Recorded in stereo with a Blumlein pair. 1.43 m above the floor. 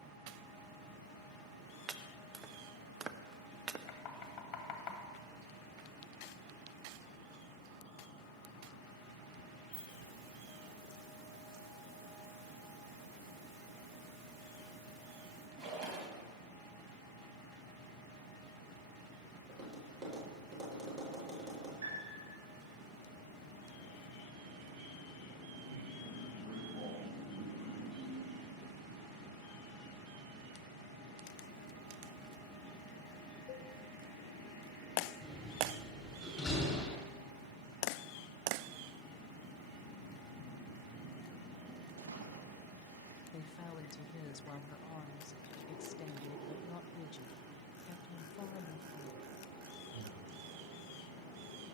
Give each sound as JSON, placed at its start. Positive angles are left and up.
{"t": 1.9, "sound": "chopping", "azimuth_deg": -15, "distance_m": 0.7}
{"t": 3.9, "sound": "knocking", "azimuth_deg": 30, "distance_m": 1.6}
{"t": 9.7, "sound": "a hiss", "azimuth_deg": -35, "distance_m": 3.5}
{"t": 15.6, "sound": "a splash", "azimuth_deg": -40, "distance_m": 4.5}
{"t": 19.5, "sound": "tapping", "azimuth_deg": -25, "distance_m": 6.0}
{"t": 21.8, "sound": "a piano", "azimuth_deg": -65, "distance_m": 5.0}
{"t": 25.6, "sound": "a man speaking", "azimuth_deg": -55, "distance_m": 6.0}
{"t": 27.9, "sound": "a ringtone", "azimuth_deg": -15, "distance_m": 5.5}
{"t": 33.5, "sound": "a cowbell", "azimuth_deg": 30, "distance_m": 1.3}
{"t": 35.2, "sound": "a door slam", "azimuth_deg": 10, "distance_m": 6.5}
{"t": 42.0, "sound": "a splash", "azimuth_deg": -70, "distance_m": 2.0}
{"t": 43.3, "sound": "a woman speaking", "azimuth_deg": 30, "distance_m": 0.5}
{"t": 49.9, "sound": "breathing", "azimuth_deg": -55, "distance_m": 0.8}